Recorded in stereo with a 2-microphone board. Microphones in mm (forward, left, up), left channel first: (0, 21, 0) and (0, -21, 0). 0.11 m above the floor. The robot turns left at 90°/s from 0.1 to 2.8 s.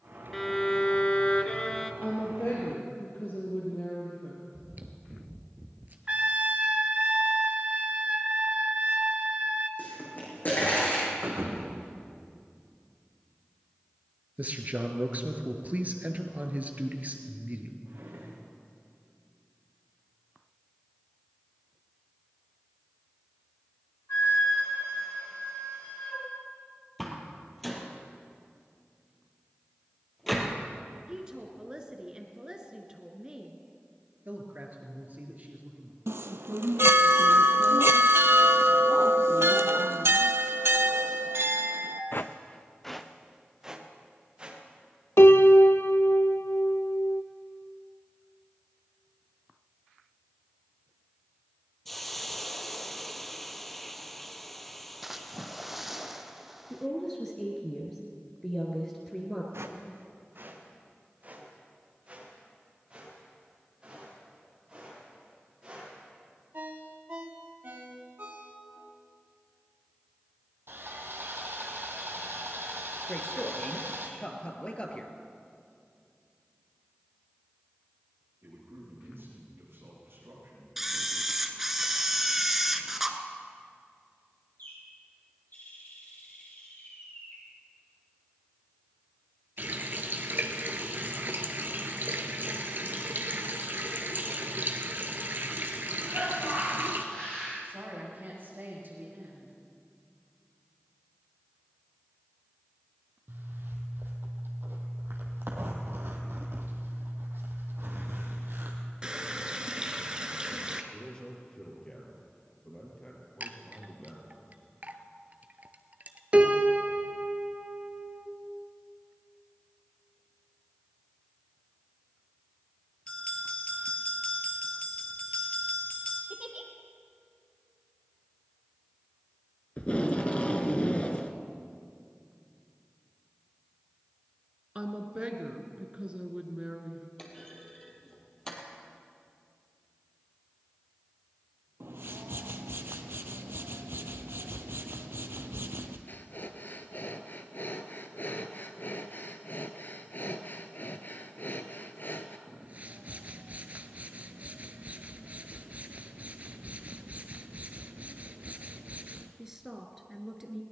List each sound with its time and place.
0.3 s a violin: 5° left (ahead or behind), 0.8 m; by 1.9 s 15° left (ahead or behind), 0.8 m
2.0 s a woman speaking: 130° left, 2.5 m; by 4.4 s 60° left, 2.5 m
4.5 s chewing: 45° right (ahead or behind), 1.3 m
6.1 s a trumpet: 30° right (ahead or behind), 1.1 m
9.8 s a pop: 45° left (ahead or behind), 5.5 m
11.2 s a thud: 70° right (ahead or behind), 3.5 m
14.4 s a man speaking: 40° right (ahead or behind), 1.5 m
17.9 s a drawer: 85° right, 3.5 m
24.1 s a flute: 70° left (ahead or behind), 6 m
27.0 s a door slam: centre (ahead or behind), 2.5 m
31.1 s a woman speaking: 20° right (ahead or behind), 1.4 m
34.2 s a man speaking: 45° right (ahead or behind), 2.5 m
36.1 s a chime: 75° right (ahead or behind), 0.6 m
42.1 s footsteps: 60° left (ahead or behind), 0.7 m; by 44.6 s 20° right (ahead or behind), 3 m
45.2 s a piano: 70° left (ahead or behind), 0.6 m
51.9 s a hiss: 5° left (ahead or behind), 0.6 m
55.0 s a splash: 5° right (ahead or behind), 0.9 m
56.7 s a woman speaking: 10° left (ahead or behind), 1.7 m
59.5 s footsteps: 85° right, 1.6 m; by 65.9 s 20° right (ahead or behind), 10.5 m
66.5 s a ringtone: 60° right (ahead or behind), 3.5 m
70.7 s sawing: 65° right (ahead or behind), 1.9 m
73.1 s a man speaking: 25° left (ahead or behind), 1.9 m
78.4 s a man speaking: 60° right (ahead or behind), 6.5 m
80.8 s a camera shutter: 5° right (ahead or behind), 1.0 m
84.6 s a bird: 55° left (ahead or behind), 4.5 m
89.6 s a running tap: 50° right (ahead or behind), 1.3 m
96.0 s a cough: 25° left (ahead or behind), 5.5 m
97.6 s a woman speaking: 50° right (ahead or behind), 5.5 m
103.3 s a zipper: 65° right (ahead or behind), 2 m
109.0 s a running tap: 20° right (ahead or behind), 1.1 m
110.9 s a man speaking: 20° left (ahead or behind), 3 m
113.4 s a chime: 40° right (ahead or behind), 0.9 m
116.3 s a piano: 30° right (ahead or behind), 1.1 m
123.1 s a bell: 25° left (ahead or behind), 2 m
126.3 s a giggle: 25° right (ahead or behind), 1.8 m
129.8 s tape being pulled: 30° left (ahead or behind), 0.9 m
134.8 s a woman speaking: 25° right (ahead or behind), 1.4 m
137.2 s a clunk: 15° left (ahead or behind), 2 m
141.8 s a whoosh: 65° right (ahead or behind), 0.9 m
146.1 s breathing: 50° left (ahead or behind), 0.9 m
152.5 s a whoosh: 35° right (ahead or behind), 0.8 m
159.4 s a woman speaking: 10° right (ahead or behind), 1.3 m